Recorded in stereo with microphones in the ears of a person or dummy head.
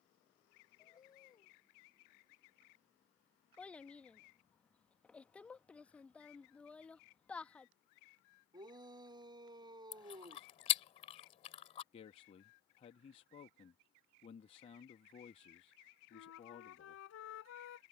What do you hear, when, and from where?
0.8 s a bird: 20° left (ahead or behind)
3.6 s a child speaking: 5° left (ahead or behind)
8.5 s a shout: 25° right (ahead or behind)
9.9 s chewing: 40° left (ahead or behind)
11.9 s a man speaking: 40° left (ahead or behind)
16.1 s a flute: 75° left (ahead or behind)